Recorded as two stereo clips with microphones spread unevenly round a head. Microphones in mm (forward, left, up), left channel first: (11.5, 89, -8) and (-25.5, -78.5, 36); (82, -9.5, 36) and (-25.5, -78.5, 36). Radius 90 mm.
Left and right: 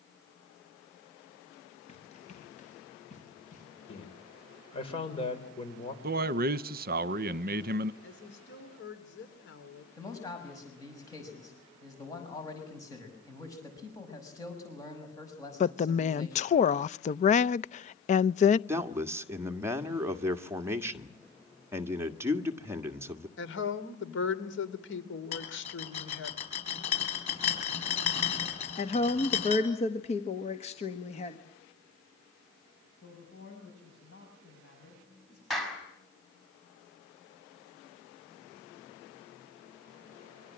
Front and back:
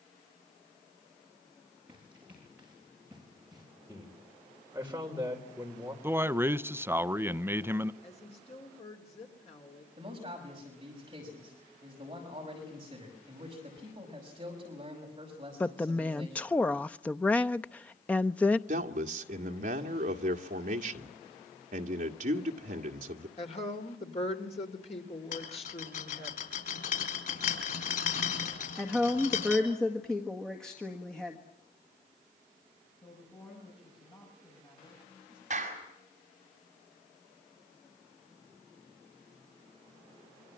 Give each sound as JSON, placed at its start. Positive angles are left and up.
{"t": 1.9, "sound": "running footsteps", "azimuth_deg": 130, "distance_m": 10.0}
{"t": 3.9, "sound": "a man speaking", "azimuth_deg": 135, "distance_m": 4.5}
{"t": 6.0, "sound": "a man speaking", "azimuth_deg": -85, "distance_m": 1.0}
{"t": 8.0, "sound": "a woman speaking", "azimuth_deg": 85, "distance_m": 3.5}
{"t": 10.0, "sound": "a man speaking", "azimuth_deg": 150, "distance_m": 6.0}
{"t": 15.6, "sound": "a woman speaking", "azimuth_deg": 110, "distance_m": 0.5}
{"t": 18.7, "sound": "a man speaking", "azimuth_deg": 180, "distance_m": 1.8}
{"t": 23.4, "sound": "a woman speaking", "azimuth_deg": 85, "distance_m": 3.0}
{"t": 25.3, "sound": "a rattle", "azimuth_deg": 15, "distance_m": 4.0}
{"t": 28.8, "sound": "a woman speaking", "azimuth_deg": 120, "distance_m": 1.7}
{"t": 33.0, "sound": "a man speaking", "azimuth_deg": 95, "distance_m": 8.0}
{"t": 35.5, "sound": "a clap", "azimuth_deg": 165, "distance_m": 6.5}